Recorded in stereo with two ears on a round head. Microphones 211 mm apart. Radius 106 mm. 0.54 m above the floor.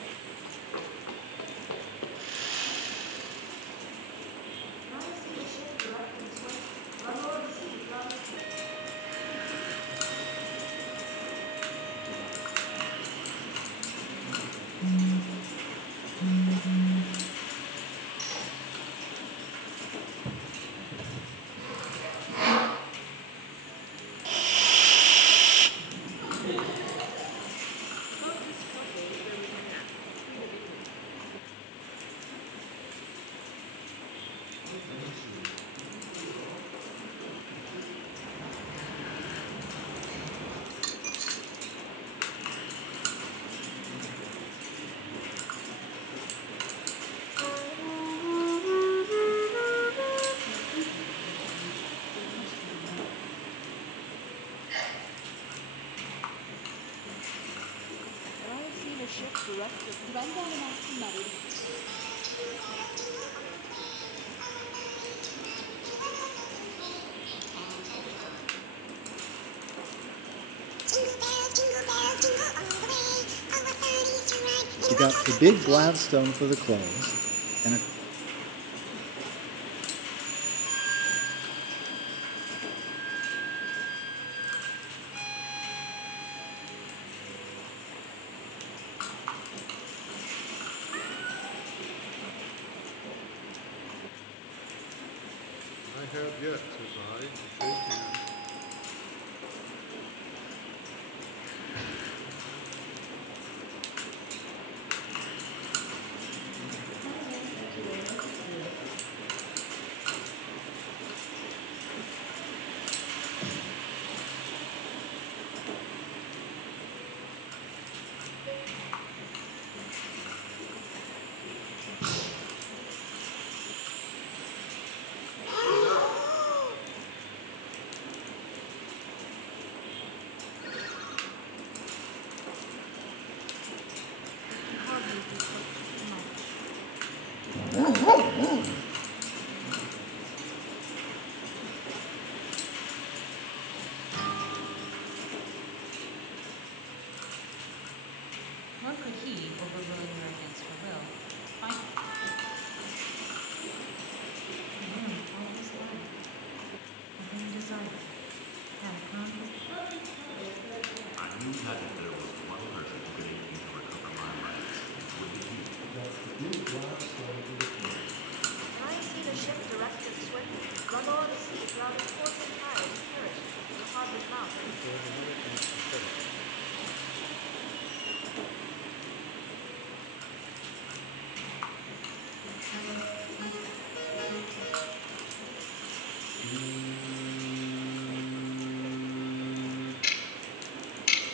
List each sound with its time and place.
0.5 s running footsteps: 80° left, 3.5 m; by 2.0 s 60° left (ahead or behind), 4.5 m
2.1 s sawing: 55° right (ahead or behind), 5.5 m
4.9 s a woman speaking: 15° right (ahead or behind), 6.5 m
8.4 s a violin: 55° right (ahead or behind), 5.5 m
14.8 s a phone buzzing: 75° left (ahead or behind), 1.6 m
18.2 s cutlery clinking: centre (ahead or behind), 9 m
20.2 s footsteps: 20° right (ahead or behind), 2.5 m
21.6 s sawing: 45° right (ahead or behind), 7.5 m
24.2 s a hiss: 35° right (ahead or behind), 1.2 m
25.8 s laughter: 40° right (ahead or behind), 9 m
28.1 s a woman speaking: 55° left (ahead or behind), 1.9 m
34.6 s a man speaking: 75° right (ahead or behind), 9.5 m
38.0 s an explosion: 10° right (ahead or behind), 7.5 m
40.7 s a dropped coin: 50° right (ahead or behind), 0.7 m
47.4 s a flute: 10° left (ahead or behind), 1.0 m
50.5 s a woman speaking: 45° left (ahead or behind), 6.5 m
54.7 s a sneeze: 60° right (ahead or behind), 4.5 m
58.4 s a woman speaking: 25° left (ahead or behind), 0.9 m
60.1 s a woman speaking: 20° right (ahead or behind), 1.6 m
61.5 s singing: 70° right (ahead or behind), 5 m
67.4 s chewing: 20° right (ahead or behind), 6.5 m
70.9 s singing: 60° right (ahead or behind), 1.1 m
74.9 s a man speaking: 35° right (ahead or behind), 0.7 m
76.8 s a doorbell: 50° right (ahead or behind), 9 m
80.6 s a flute: 20° left (ahead or behind), 4.5 m
85.1 s a violin: 5° right (ahead or behind), 0.8 m
90.9 s a cat meowing: 50° right (ahead or behind), 4 m
95.8 s a man speaking: 45° left (ahead or behind), 1.9 m
97.6 s a doorbell: 25° right (ahead or behind), 2 m
101.7 s a gunshot: 10° right (ahead or behind), 8 m
107.0 s a woman speaking: 20° left (ahead or behind), 8 m
113.4 s a snare drum: 10° right (ahead or behind), 2 m
118.5 s dishes clattering: 25° right (ahead or behind), 2.0 m
122.0 s breathing: 70° right (ahead or behind), 5 m
125.5 s breathing: 75° left (ahead or behind), 1.1 m
130.6 s a ringtone: 40° left (ahead or behind), 5.5 m
134.5 s a woman speaking: 55° right (ahead or behind), 2 m
137.6 s a dog barking: 20° left (ahead or behind), 1.0 m
144.1 s a guitar: 55° right (ahead or behind), 1.9 m
148.8 s a woman speaking: 70° right (ahead or behind), 3 m
151.9 s a squeak: 55° right (ahead or behind), 4 m
154.8 s a woman speaking: 60° right (ahead or behind), 3.5 m
159.6 s a woman speaking: 15° right (ahead or behind), 5.5 m
161.2 s a man speaking: 75° left (ahead or behind), 5 m
165.8 s a man speaking: centre (ahead or behind), 4.5 m
168.8 s a woman speaking: 70° right (ahead or behind), 2.5 m
174.7 s a man speaking: 55° left (ahead or behind), 1.6 m
177.7 s a squeak: 5° right (ahead or behind), 3 m
182.7 s an alarm: 40° left (ahead or behind), 10 m
186.4 s singing: 70° left (ahead or behind), 4.5 m
190.0 s ticking: 45° left (ahead or behind), 2.5 m